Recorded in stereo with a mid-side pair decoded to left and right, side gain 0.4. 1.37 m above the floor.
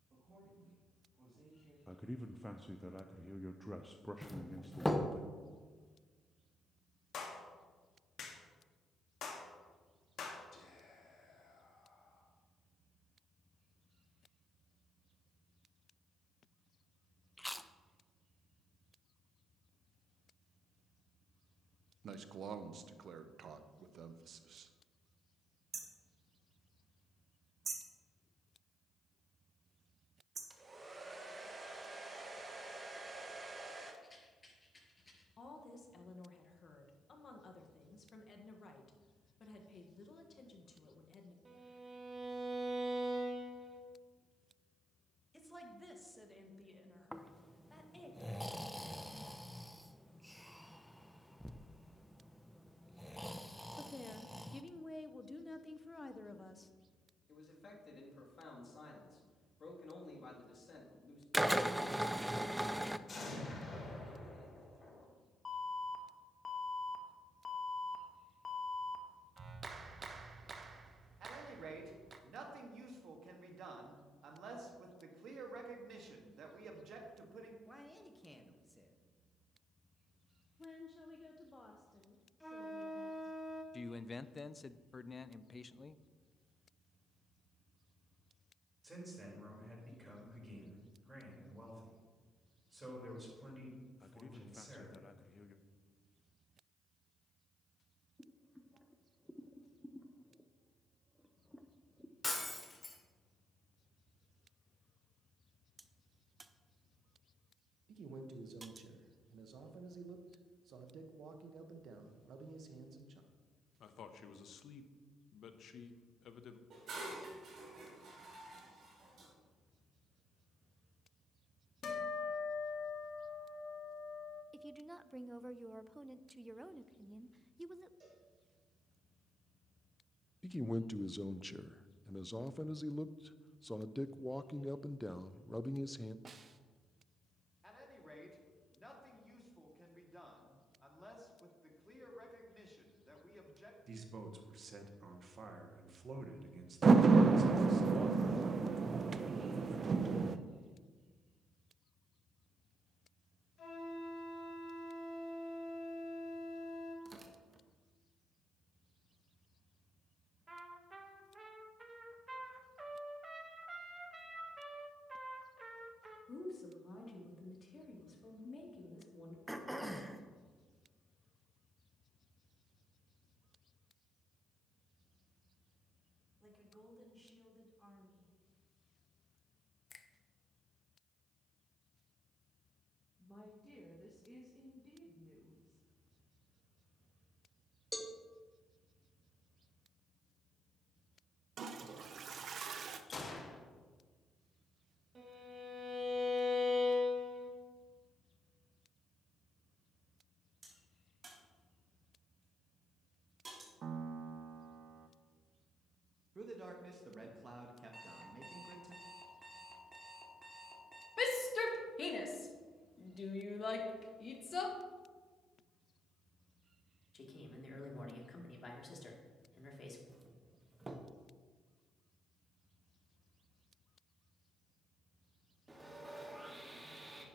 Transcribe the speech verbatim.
I could even fancy that I could hear your dress brushing against the wall. Nice clones, declared Todd with emphasis. All this Eleanor had heard, among other things, from Edna Wright, but had paid little attention to it when Edna... It's like this, said Anthea in a hurry. That egg... do nothing for either of us. It was effected in profound silence, broken only by the descent of loose... At any rate, nothing useful can be done unless with the clear recognition that we object to putting... Why, any candle, he said. When shall we go to Boston? Do you invent then? Said Ferdinand impatiently. Since then, Rome had become again grand and wealthy. So there was plenty of fortune Sarah that I could hear you. He went to his own chair, and as often as he looked, saw Dick walking up and down, rubbing his hands and chuckling. I thought she was asleep, but she evidently... If you do not bring over your opponent to your own opinion, you will... Dicky went to his own chair, and as often as he looked, saw Dick walking up and down, rubbing his hand... At any rate, nothing useful can be done unless with the clear recognition that we object... These boats were set on fire and floated against the tides of the sea. Who supplied you with the materials for making this wonderful? Like a golden shielded army. My dear, this is indeed news. Through the darkness, the red cloud kept on, making great time. Mister Penis, do you like pizza? She came in the early morning accompanied by her sister, and her face...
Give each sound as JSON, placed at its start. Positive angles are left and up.
{"t": 0.1, "sound": "a man speaking", "azimuth_deg": -45, "distance_m": 2.5}
{"t": 1.9, "sound": "a man speaking", "azimuth_deg": 0, "distance_m": 0.6}
{"t": 4.2, "sound": "a doorbell", "azimuth_deg": 5, "distance_m": 1.1}
{"t": 7.1, "sound": "a clap", "azimuth_deg": 70, "distance_m": 1.7}
{"t": 10.5, "sound": "whispering", "azimuth_deg": 65, "distance_m": 4.0}
{"t": 17.4, "sound": "chewing", "azimuth_deg": 0, "distance_m": 0.5}
{"t": 22.0, "sound": "a man speaking", "azimuth_deg": -65, "distance_m": 0.8}
{"t": 25.7, "sound": "hammering", "azimuth_deg": -50, "distance_m": 1.6}
{"t": 30.5, "sound": "a hair dryer", "azimuth_deg": -35, "distance_m": 1.7}
{"t": 34.0, "sound": "a rattle", "azimuth_deg": 25, "distance_m": 4.5}
{"t": 35.4, "sound": "a woman speaking", "azimuth_deg": 50, "distance_m": 1.5}
{"t": 41.5, "sound": "a violin", "azimuth_deg": -30, "distance_m": 2.0}
{"t": 45.3, "sound": "a woman speaking", "azimuth_deg": 5, "distance_m": 2.0}
{"t": 47.1, "sound": "snoring", "azimuth_deg": 0, "distance_m": 0.7}
{"t": 53.8, "sound": "a woman speaking", "azimuth_deg": 20, "distance_m": 0.9}
{"t": 57.3, "sound": "a man speaking", "azimuth_deg": 50, "distance_m": 3.0}
{"t": 61.3, "sound": "a drill", "azimuth_deg": -10, "distance_m": 0.5}
{"t": 63.1, "sound": "an explosion", "azimuth_deg": 40, "distance_m": 4.5}
{"t": 65.5, "sound": "an alarm", "azimuth_deg": 35, "distance_m": 1.4}
{"t": 69.4, "sound": "a clap", "azimuth_deg": -45, "distance_m": 1.0}
{"t": 71.2, "sound": "a man speaking", "azimuth_deg": -70, "distance_m": 1.8}
{"t": 77.7, "sound": "a man speaking", "azimuth_deg": 0, "distance_m": 1.5}
{"t": 80.6, "sound": "a woman speaking", "azimuth_deg": 25, "distance_m": 1.1}
{"t": 82.4, "sound": "a flute", "azimuth_deg": 5, "distance_m": 1.2}
{"t": 83.7, "sound": "a man speaking", "azimuth_deg": 30, "distance_m": 0.5}
{"t": 88.8, "sound": "a man speaking", "azimuth_deg": -25, "distance_m": 4.5}
{"t": 94.0, "sound": "a man speaking", "azimuth_deg": 40, "distance_m": 0.9}
{"t": 98.2, "sound": "boiling", "azimuth_deg": 5, "distance_m": 0.9}
{"t": 102.2, "sound": "breaking glass", "azimuth_deg": 15, "distance_m": 2.5}
{"t": 105.8, "sound": "a crack", "azimuth_deg": -30, "distance_m": 0.6}
{"t": 107.9, "sound": "a man speaking", "azimuth_deg": -70, "distance_m": 1.3}
{"t": 113.8, "sound": "a man speaking", "azimuth_deg": 70, "distance_m": 1.0}
{"t": 116.7, "sound": "dishes clattering", "azimuth_deg": -70, "distance_m": 4.5}
{"t": 118.3, "sound": "a violin", "azimuth_deg": -40, "distance_m": 3.5}
{"t": 121.8, "sound": "a guitar", "azimuth_deg": 65, "distance_m": 1.9}
{"t": 124.5, "sound": "a woman speaking", "azimuth_deg": -15, "distance_m": 0.5}
{"t": 128.0, "sound": "a cowbell", "azimuth_deg": -45, "distance_m": 4.5}
{"t": 130.4, "sound": "a man speaking", "azimuth_deg": 5, "distance_m": 0.5}
{"t": 136.2, "sound": "a snare drum", "azimuth_deg": -45, "distance_m": 0.6}
{"t": 137.6, "sound": "a man speaking", "azimuth_deg": 0, "distance_m": 2.5}
{"t": 143.9, "sound": "a man speaking", "azimuth_deg": -55, "distance_m": 1.4}
{"t": 146.8, "sound": "a door slam", "azimuth_deg": -50, "distance_m": 0.6}
{"t": 153.6, "sound": "a flute", "azimuth_deg": 65, "distance_m": 2.0}
{"t": 157.1, "sound": "tearing paper", "azimuth_deg": -40, "distance_m": 1.3}
{"t": 160.5, "sound": "a trumpet", "azimuth_deg": -25, "distance_m": 1.4}
{"t": 166.3, "sound": "a woman speaking", "azimuth_deg": 45, "distance_m": 3.0}
{"t": 169.5, "sound": "throat clearing", "azimuth_deg": -10, "distance_m": 1.1}
{"t": 176.4, "sound": "a woman speaking", "azimuth_deg": -5, "distance_m": 4.0}
{"t": 179.9, "sound": "a finger snap", "azimuth_deg": 40, "distance_m": 0.8}
{"t": 183.2, "sound": "a woman speaking", "azimuth_deg": 0, "distance_m": 2.0}
{"t": 187.9, "sound": "a cowbell", "azimuth_deg": 5, "distance_m": 1.1}
{"t": 191.6, "sound": "a toilet flushing", "azimuth_deg": -60, "distance_m": 0.8}
{"t": 193.1, "sound": "a gunshot", "azimuth_deg": 40, "distance_m": 1.9}
{"t": 195.2, "sound": "a violin", "azimuth_deg": -45, "distance_m": 2.5}
{"t": 200.6, "sound": "a crack", "azimuth_deg": -40, "distance_m": 3.0}
{"t": 203.8, "sound": "a piano", "azimuth_deg": -60, "distance_m": 0.7}
{"t": 206.3, "sound": "a man speaking", "azimuth_deg": -40, "distance_m": 1.4}
{"t": 207.9, "sound": "an alarm clock", "azimuth_deg": -20, "distance_m": 2.5}
{"t": 211.2, "sound": "a shout", "azimuth_deg": 45, "distance_m": 1.9}
{"t": 217.1, "sound": "a man speaking", "azimuth_deg": 45, "distance_m": 3.0}
{"t": 220.1, "sound": "a doorbell", "azimuth_deg": -25, "distance_m": 1.1}
{"t": 225.7, "sound": "sawing", "azimuth_deg": -25, "distance_m": 1.9}